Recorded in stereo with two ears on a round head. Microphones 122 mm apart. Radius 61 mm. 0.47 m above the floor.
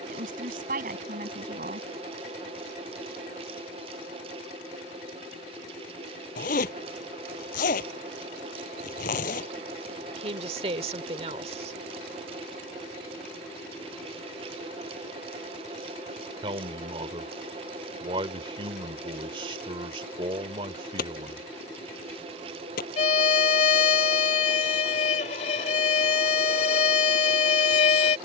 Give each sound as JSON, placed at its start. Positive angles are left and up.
{"t": 0.1, "sound": "a woman speaking", "side_deg": -70}
{"t": 6.4, "sound": "a zipper", "side_deg": 65}
{"t": 10.1, "sound": "a woman speaking", "side_deg": -45}
{"t": 16.4, "sound": "a man speaking", "side_deg": -40}
{"t": 21.0, "sound": "hammering", "side_deg": 70}
{"t": 23.0, "sound": "a violin", "side_deg": 55}